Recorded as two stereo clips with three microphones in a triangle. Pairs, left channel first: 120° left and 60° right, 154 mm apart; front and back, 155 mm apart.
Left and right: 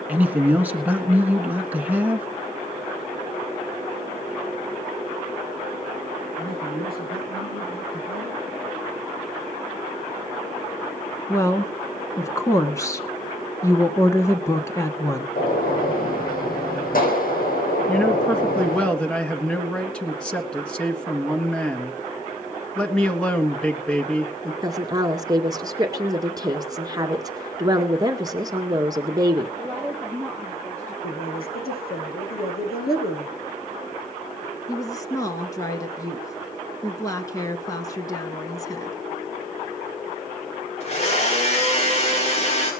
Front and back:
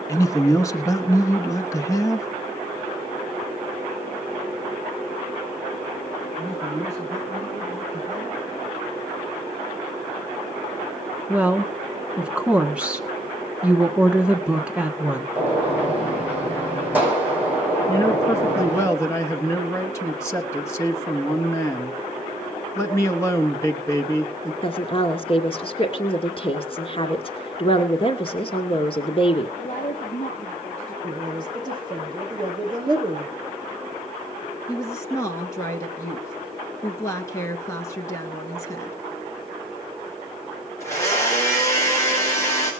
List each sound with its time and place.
0.1 s a man speaking: straight ahead, 1.1 m
6.4 s a man speaking: 110° left, 9.5 m
11.3 s a woman speaking: 115° left, 1.1 m
15.3 s a gunshot: 100° left, 6.5 m
17.9 s a man speaking: 45° left, 1.5 m
24.6 s a woman speaking: 10° right, 1.4 m
29.6 s a woman speaking: 40° left, 3.5 m
31.0 s a woman speaking: 115° left, 7 m
34.7 s a woman speaking: 60° left, 2.0 m
40.8 s a blender: 70° left, 6 m